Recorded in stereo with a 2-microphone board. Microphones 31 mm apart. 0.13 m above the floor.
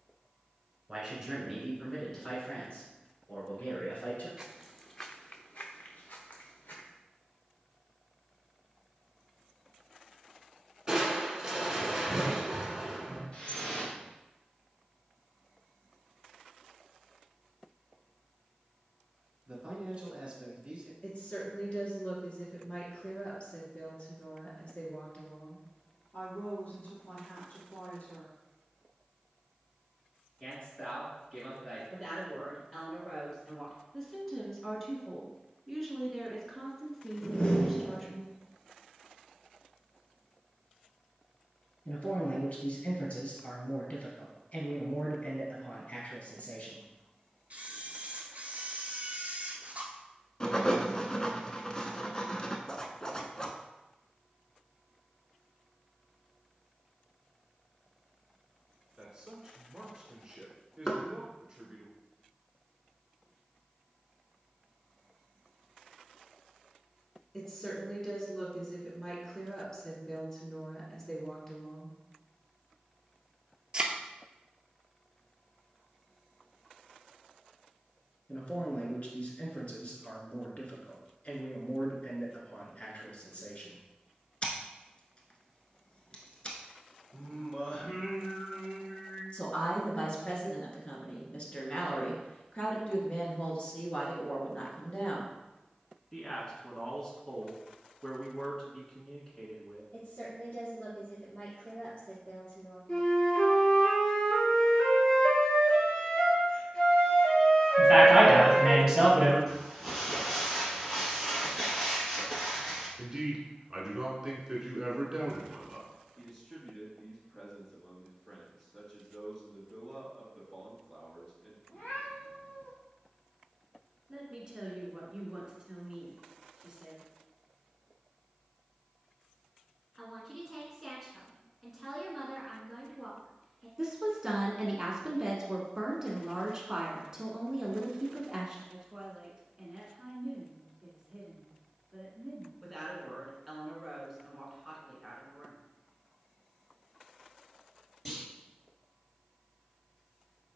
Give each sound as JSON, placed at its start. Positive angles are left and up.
{"t": 0.9, "sound": "a man speaking", "side_deg": -25, "distance_m": 1.6}
{"t": 4.4, "sound": "footsteps", "side_deg": -25, "distance_m": 0.7}
{"t": 10.9, "sound": "crushing", "side_deg": -15, "distance_m": 1.4}
{"t": 13.3, "sound": "dripping", "side_deg": 35, "distance_m": 2.0}
{"t": 19.5, "sound": "a man speaking", "side_deg": -35, "distance_m": 1.3}
{"t": 21.0, "sound": "a woman speaking", "side_deg": 40, "distance_m": 1.8}
{"t": 26.1, "sound": "a woman speaking", "side_deg": 60, "distance_m": 2.0}
{"t": 30.4, "sound": "a man speaking", "side_deg": 30, "distance_m": 2.0}
{"t": 31.9, "sound": "a woman speaking", "side_deg": 20, "distance_m": 1.9}
{"t": 33.9, "sound": "a woman speaking", "side_deg": 5, "distance_m": 1.4}
{"t": 37.2, "sound": "a door slam", "side_deg": 40, "distance_m": 1.1}
{"t": 41.9, "sound": "a man speaking", "side_deg": 50, "distance_m": 1.9}
{"t": 47.5, "sound": "a camera shutter", "side_deg": -50, "distance_m": 0.8}
{"t": 50.4, "sound": "writing", "side_deg": 25, "distance_m": 0.6}
{"t": 52.7, "sound": "a zipper", "side_deg": 25, "distance_m": 0.6}
{"t": 59.0, "sound": "a man speaking", "side_deg": -25, "distance_m": 1.2}
{"t": 60.9, "sound": "knocking", "side_deg": 25, "distance_m": 0.8}
{"t": 67.3, "sound": "a woman speaking", "side_deg": 15, "distance_m": 1.1}
{"t": 73.7, "sound": "a thud", "side_deg": -30, "distance_m": 0.5}
{"t": 78.3, "sound": "a man speaking", "side_deg": 40, "distance_m": 1.3}
{"t": 84.4, "sound": "scissors", "side_deg": 35, "distance_m": 0.8}
{"t": 87.1, "sound": "singing", "side_deg": 40, "distance_m": 2.0}
{"t": 89.3, "sound": "a woman speaking", "side_deg": 40, "distance_m": 1.4}
{"t": 96.1, "sound": "a man speaking", "side_deg": 20, "distance_m": 1.2}
{"t": 99.9, "sound": "a woman speaking", "side_deg": 45, "distance_m": 2.0}
{"t": 102.9, "sound": "a flute", "side_deg": 30, "distance_m": 1.1}
{"t": 107.8, "sound": "a man speaking", "side_deg": -5, "distance_m": 2.0}
{"t": 109.5, "sound": "crumpling", "side_deg": 10, "distance_m": 1.6}
{"t": 113.0, "sound": "a man speaking", "side_deg": -20, "distance_m": 1.1}
{"t": 116.2, "sound": "a man speaking", "side_deg": 10, "distance_m": 1.6}
{"t": 121.7, "sound": "a cat meowing", "side_deg": 60, "distance_m": 1.5}
{"t": 124.1, "sound": "a woman speaking", "side_deg": -25, "distance_m": 1.3}
{"t": 129.9, "sound": "a woman speaking", "side_deg": 0, "distance_m": 1.2}
{"t": 133.8, "sound": "a woman speaking", "side_deg": -20, "distance_m": 1.0}
{"t": 138.7, "sound": "a woman speaking", "side_deg": -25, "distance_m": 1.1}
{"t": 142.6, "sound": "a woman speaking", "side_deg": 5, "distance_m": 1.3}
{"t": 148.1, "sound": "a clunk", "side_deg": 5, "distance_m": 2.0}